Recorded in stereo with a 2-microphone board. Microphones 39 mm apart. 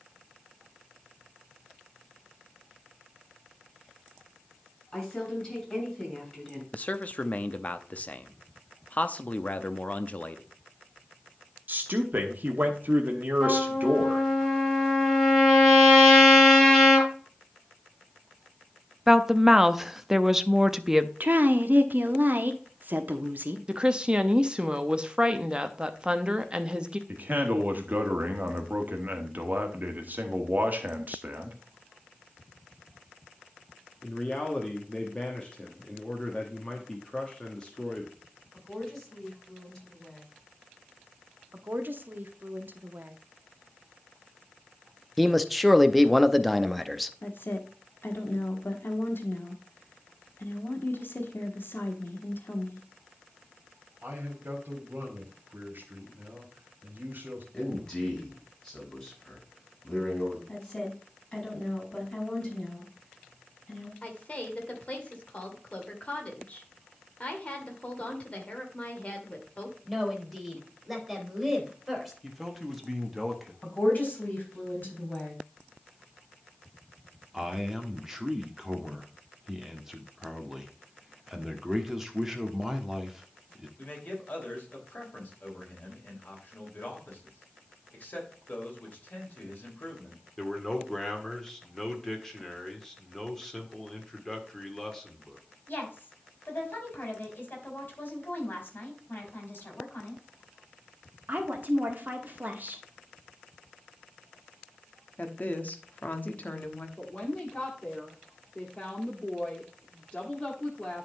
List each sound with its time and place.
4.9 s a woman speaking: 20° left (ahead or behind), 6 m
6.7 s a man speaking: 40° left (ahead or behind), 0.7 m
11.7 s a man speaking: 55° right (ahead or behind), 1.1 m
13.4 s a trumpet: 10° left (ahead or behind), 4.5 m
19.1 s a woman speaking: 10° right (ahead or behind), 0.5 m
21.2 s a woman speaking: 55° right (ahead or behind), 1.0 m
23.7 s a woman speaking: 25° right (ahead or behind), 0.7 m
27.1 s a man speaking: 50° right (ahead or behind), 1.4 m
34.0 s a man speaking: 20° left (ahead or behind), 1.3 m
38.5 s a woman speaking: 20° left (ahead or behind), 5 m
41.5 s a woman speaking: 60° right (ahead or behind), 0.9 m
45.2 s a man speaking: centre (ahead or behind), 0.5 m
47.2 s a woman speaking: 65° left (ahead or behind), 1.2 m
54.0 s a man speaking: 65° right (ahead or behind), 2 m
57.5 s a man speaking: 20° left (ahead or behind), 6 m
60.5 s a woman speaking: 25° left (ahead or behind), 4.5 m
64.0 s a woman speaking: 35° left (ahead or behind), 2 m
69.8 s a woman speaking: centre (ahead or behind), 3 m
72.2 s a man speaking: centre (ahead or behind), 1.1 m
73.6 s a woman speaking: 50° left (ahead or behind), 4 m
77.3 s a man speaking: 10° right (ahead or behind), 1.1 m
83.8 s a man speaking: 45° left (ahead or behind), 3 m
90.4 s a man speaking: 10° left (ahead or behind), 1.6 m
95.7 s a woman speaking: 55° left (ahead or behind), 3.5 m
101.3 s a woman speaking: 50° right (ahead or behind), 1.6 m
105.2 s a woman speaking: 45° left (ahead or behind), 1.1 m
107.0 s a woman speaking: 20° left (ahead or behind), 1.9 m